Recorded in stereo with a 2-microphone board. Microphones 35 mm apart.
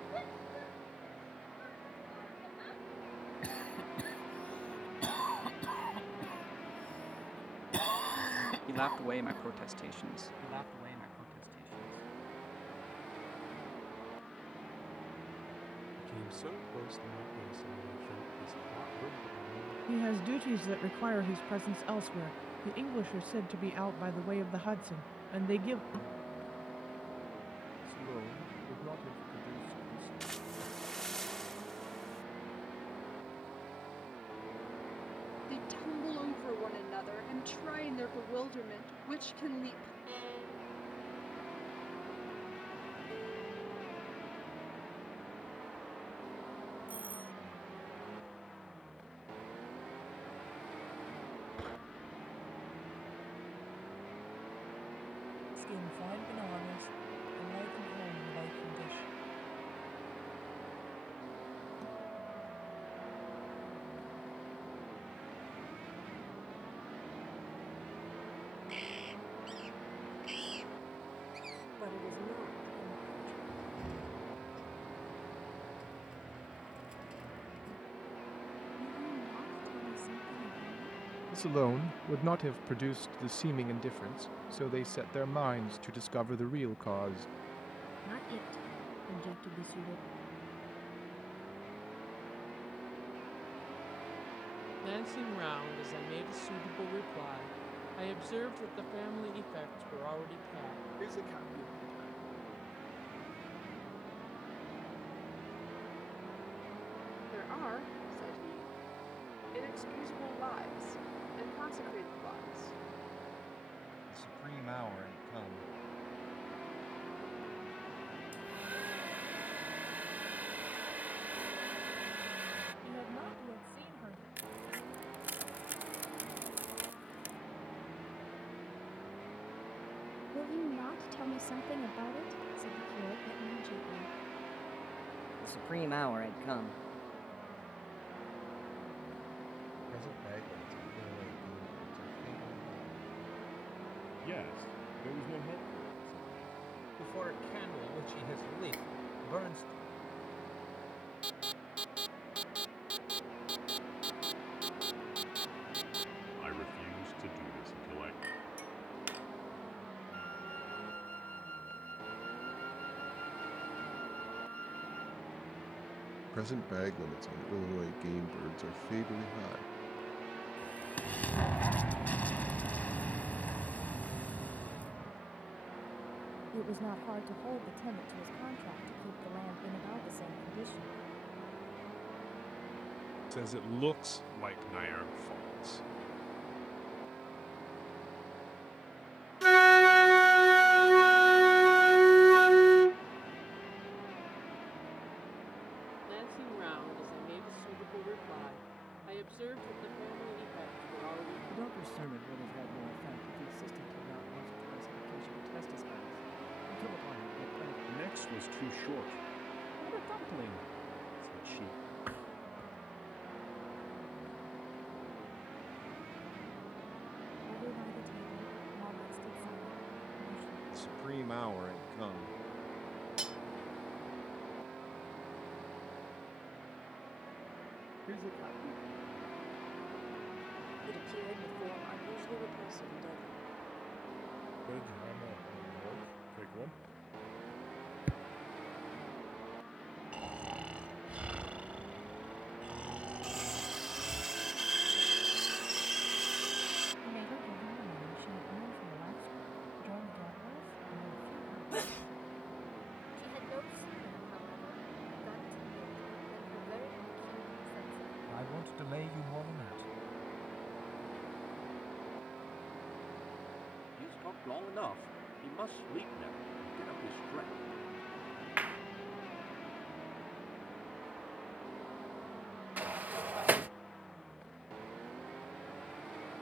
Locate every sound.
0.1 s a shout: 25° left (ahead or behind)
3.4 s a cough: 40° left (ahead or behind)
8.7 s a man speaking: 15° left (ahead or behind)
10.4 s a man speaking: 60° right (ahead or behind)
16.0 s a man speaking: 25° right (ahead or behind)
19.9 s a woman speaking: 40° right (ahead or behind)
25.9 s a guitar: 50° left (ahead or behind)
27.8 s a man speaking: 50° right (ahead or behind)
30.2 s a splash: 15° left (ahead or behind)
35.5 s a woman speaking: 40° left (ahead or behind)
40.1 s a violin: 60° right (ahead or behind)
43.1 s a guitar: 30° left (ahead or behind)
46.9 s a doorbell: 60° right (ahead or behind)
51.6 s knocking: 15° left (ahead or behind)
55.6 s a woman speaking: 70° right (ahead or behind)
61.8 s a guitar: 10° left (ahead or behind)
68.7 s a bird: 10° right (ahead or behind)
71.8 s a woman speaking: 65° right (ahead or behind)
73.5 s a cupboard door: 25° right (ahead or behind)
78.8 s a woman speaking: 80° right
81.3 s a man speaking: 25° left (ahead or behind)
88.0 s a woman speaking: 45° left (ahead or behind)
94.8 s a woman speaking: 5° right (ahead or behind)
101.0 s a man speaking: centre (ahead or behind)
107.3 s a woman speaking: 20° left (ahead or behind)
114.1 s a man speaking: 25° left (ahead or behind)
118.3 s a hair dryer: 50° right (ahead or behind)
122.8 s a woman speaking: 60° right (ahead or behind)
124.4 s a crack: 70° right (ahead or behind)
130.3 s a woman speaking: 35° left (ahead or behind)
135.4 s a man speaking: 55° left (ahead or behind)
139.9 s a man speaking: 35° right (ahead or behind)
144.2 s a man speaking: 45° left (ahead or behind)
147.0 s a man speaking: 40° left (ahead or behind)
148.7 s a finger snap: 40° right (ahead or behind)
151.2 s an alarm: 30° right (ahead or behind)
156.4 s a man speaking: 5° left (ahead or behind)
158.2 s a clink: 65° right (ahead or behind)
160.1 s a flute: 50° left (ahead or behind)
166.3 s a man speaking: 5° left (ahead or behind)
170.6 s an explosion: 50° left (ahead or behind)
176.5 s a woman speaking: 70° right (ahead or behind)
183.3 s a man speaking: 10° left (ahead or behind)
189.4 s a flute: 5° left (ahead or behind)
196.1 s a woman speaking: 45° right (ahead or behind)
201.5 s a man speaking: 10° right (ahead or behind)
207.9 s a man speaking: 70° right (ahead or behind)
212.1 s a door slam: 65° right (ahead or behind)
217.5 s a woman speaking: 70° right (ahead or behind)
220.7 s a man speaking: 10° right (ahead or behind)
223.2 s cutlery clinking: 25° right (ahead or behind)
228.1 s a man speaking: 65° right (ahead or behind)
230.9 s a woman speaking: 25° right (ahead or behind)
234.7 s hammering: 55° right (ahead or behind)
240.1 s snoring: 35° right (ahead or behind)
243.2 s cutlery clinking: 15° right (ahead or behind)
247.0 s a woman speaking: 70° right (ahead or behind)
251.7 s a sneeze: 60° left (ahead or behind)
253.2 s a woman speaking: 50° right (ahead or behind)
258.3 s a man speaking: 70° right (ahead or behind)
264.0 s a man speaking: 50° left (ahead or behind)
268.6 s a clap: 50° right (ahead or behind)
272.8 s a sliding door: 55° right (ahead or behind)